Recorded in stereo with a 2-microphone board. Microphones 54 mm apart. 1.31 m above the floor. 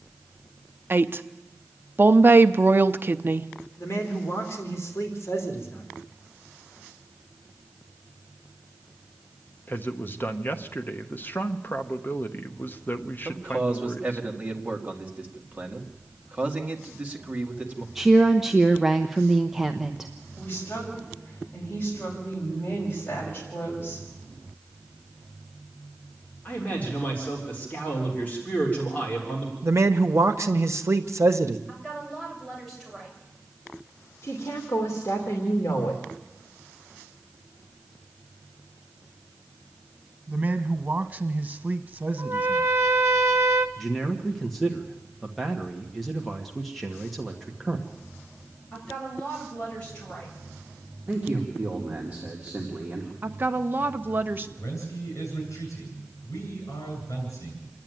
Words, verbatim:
eight. Bombay broiled kidney. The man who walks in his sleep says it is done. As it was done yesterday, the strong probability was that we should find cause was evidently at work on this distant planet, causing it to disagree with its motion. Cheer on cheer rang from the encampment. We struggled, and he struck me many savage blows. I imagine to myself the scowl of your spiritual eye upon the... The man who walks in his sleep says it is. I've got a lot of letters to write. He can't go a step and you know it. The man who walks in his sleep says it is not. Generically considered, a battery is a device which generates electric current. I've got a lot of letters to write. Thank you, the old man said simply, and... I've got a lot of letters. Kerensky is retreating. We are advancing.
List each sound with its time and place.
0.9 s a woman speaking: 45° right (ahead or behind), 0.7 m
3.8 s a man speaking: 55° left (ahead or behind), 3.5 m
9.7 s a man speaking: 40° left (ahead or behind), 1.2 m
13.2 s a man speaking: 25° right (ahead or behind), 2 m
17.9 s a woman speaking: 5° right (ahead or behind), 0.8 m
20.4 s a woman speaking: 40° left (ahead or behind), 6 m
26.4 s a man speaking: 30° left (ahead or behind), 3.5 m
29.6 s a man speaking: 60° right (ahead or behind), 1.3 m
31.7 s a woman speaking: centre (ahead or behind), 7 m
34.2 s a woman speaking: 60° left (ahead or behind), 2.5 m
40.3 s a man speaking: 40° right (ahead or behind), 1.3 m
42.2 s a trumpet: 55° right (ahead or behind), 0.9 m
43.8 s a man speaking: centre (ahead or behind), 1.4 m
48.7 s a woman speaking: 20° left (ahead or behind), 8.5 m
51.1 s a man speaking: 25° right (ahead or behind), 2.5 m
53.2 s a woman speaking: 40° right (ahead or behind), 1.0 m
54.6 s a man speaking: 70° left (ahead or behind), 9 m